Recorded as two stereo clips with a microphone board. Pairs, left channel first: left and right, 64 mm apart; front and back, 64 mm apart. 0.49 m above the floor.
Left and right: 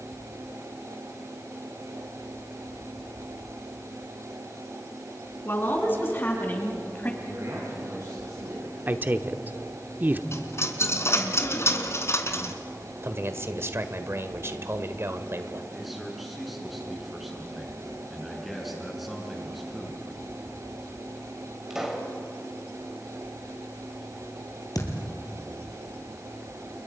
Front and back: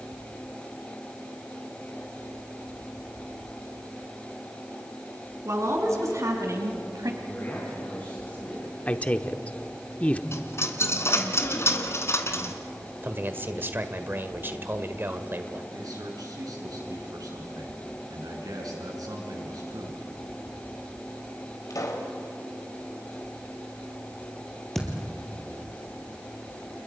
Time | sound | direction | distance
5.5 | a woman speaking | 140° left | 4.5 m
7.2 | a man speaking | 60° right | 5.5 m
8.9 | a man speaking | 55° right | 1.0 m
10.3 | a dropped coin | 45° left | 1.8 m
13.0 | a man speaking | 130° right | 1.7 m
15.7 | a man speaking | straight behind | 6 m
21.7 | a pop | 10° right | 3 m
24.8 | a thud | 85° left | 3 m